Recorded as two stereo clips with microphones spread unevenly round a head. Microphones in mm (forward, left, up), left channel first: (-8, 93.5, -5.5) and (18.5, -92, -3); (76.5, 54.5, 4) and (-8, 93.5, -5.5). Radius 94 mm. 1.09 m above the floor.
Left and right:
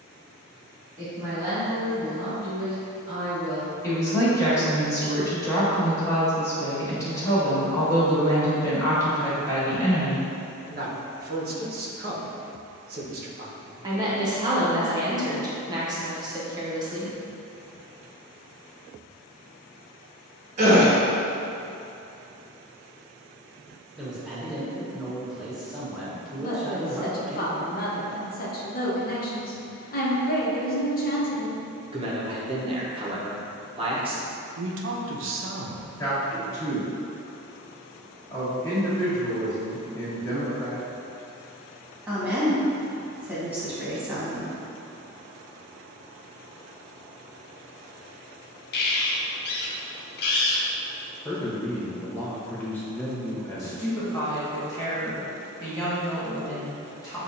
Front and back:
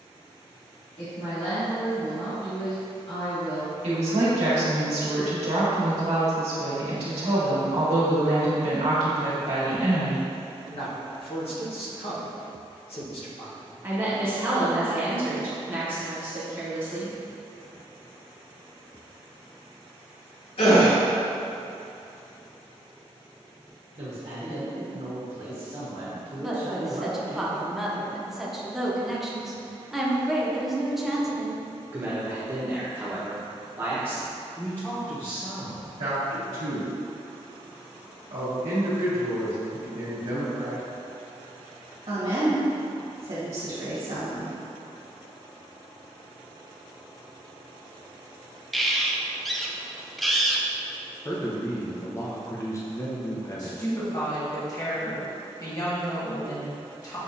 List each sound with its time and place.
1.0 s a woman speaking: 10° right, 1.9 m
3.8 s a woman speaking: 175° left, 1.4 m
10.7 s a man speaking: 50° right, 1.0 m
13.8 s a woman speaking: 145° right, 0.9 m
20.6 s a gasp: 35° right, 1.3 m
23.9 s a man speaking: 170° right, 1.2 m
26.4 s a woman speaking: 70° left, 0.9 m
31.9 s a man speaking: 140° right, 0.7 m
34.6 s a man speaking: 105° right, 0.6 m
36.0 s a man speaking: 170° left, 1.2 m
42.1 s a woman speaking: 165° right, 1.6 m
48.7 s a bird: 60° left, 0.6 m
51.2 s a man speaking: 20° left, 0.6 m
53.6 s a woman speaking: 25° left, 1.6 m